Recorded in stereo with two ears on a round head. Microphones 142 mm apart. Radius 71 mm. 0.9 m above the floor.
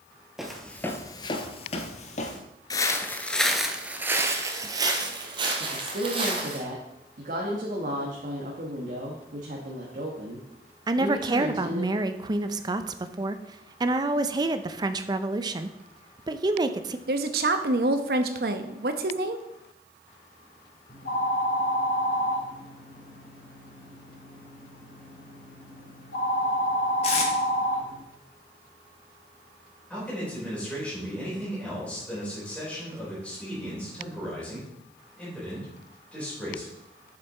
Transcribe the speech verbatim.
Soon after that, he got into the lodge by an upper window, which had been left open. I never cared about Mary, Queen of Scots, before, and I always hated the French Revolution. But you make it seem... There's a chap in the old French play. What's his name? How can its administration be anything else than a succession of expedients temporizing, impotent, disgraceful?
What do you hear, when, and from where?
0.4 s footsteps: centre (ahead or behind), 1.2 m; by 2.4 s 50° left (ahead or behind), 1.5 m
2.7 s footsteps: 25° left (ahead or behind), 0.9 m; by 6.6 s 35° right (ahead or behind), 2 m
5.6 s a woman speaking: 55° right (ahead or behind), 1.5 m
10.9 s a woman speaking: 25° right (ahead or behind), 0.5 m
17.1 s a woman speaking: 70° right (ahead or behind), 0.9 m
20.9 s a phone ringing: 65° left (ahead or behind), 2.5 m
27.0 s tape being pulled: 40° left (ahead or behind), 1.6 m
29.9 s a man speaking: 10° left (ahead or behind), 4 m